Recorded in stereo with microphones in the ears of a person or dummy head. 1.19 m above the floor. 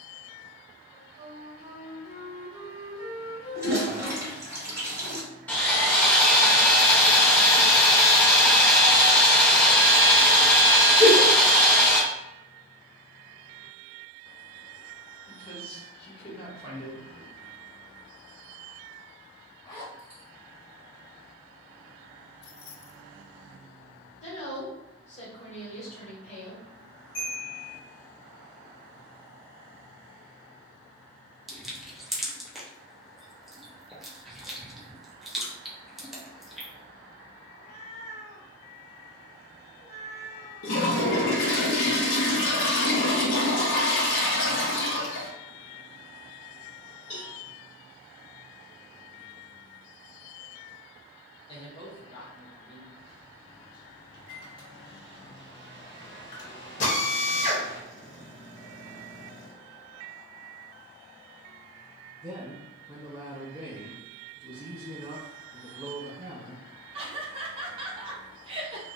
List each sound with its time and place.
0.9 s a flute: 30° right (ahead or behind), 1.5 m
3.5 s a toilet flushing: 20° right (ahead or behind), 1.4 m
5.5 s sawing: 10° left (ahead or behind), 0.5 m
11.0 s a giggle: 30° left (ahead or behind), 1.6 m
15.3 s a man speaking: 30° left (ahead or behind), 1.0 m
19.6 s a zipper: 25° left (ahead or behind), 1.2 m
22.4 s keys jangling: 55° left (ahead or behind), 0.5 m
24.2 s a woman speaking: 35° left (ahead or behind), 1.0 m
27.1 s a bell: 45° left (ahead or behind), 1.1 m
31.5 s crushing: centre (ahead or behind), 0.6 m
37.5 s a cat meowing: 5° right (ahead or behind), 1.6 m
40.6 s a toilet flushing: 50° left (ahead or behind), 0.6 m
47.1 s a cowbell: 35° left (ahead or behind), 1.1 m
51.5 s a man speaking: 25° left (ahead or behind), 1.0 m
52.9 s a microwave: 20° left (ahead or behind), 1.3 m
56.8 s a drill: 40° left (ahead or behind), 1.0 m
62.2 s a man speaking: 45° right (ahead or behind), 1.0 m
66.9 s laughter: 35° right (ahead or behind), 0.7 m